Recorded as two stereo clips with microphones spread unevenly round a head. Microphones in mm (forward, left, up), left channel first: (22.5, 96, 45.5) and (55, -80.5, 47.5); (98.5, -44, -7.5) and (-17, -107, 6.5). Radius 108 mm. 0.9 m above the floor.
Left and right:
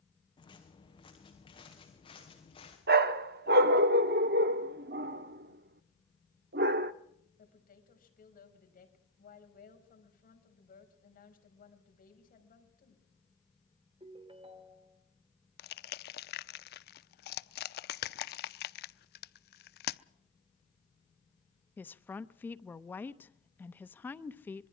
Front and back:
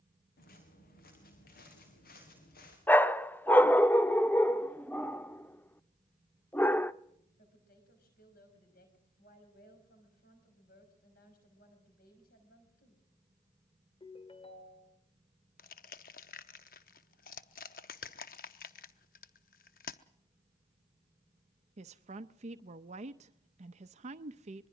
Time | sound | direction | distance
0.4 | footsteps | 35° left | 4 m
2.9 | a dog barking | 50° right | 0.8 m
7.4 | a woman speaking | 60° left | 5.5 m
14.0 | a ringtone | 20° right | 2.5 m
15.6 | crushing | 70° left | 0.6 m
21.8 | a woman speaking | 175° left | 0.6 m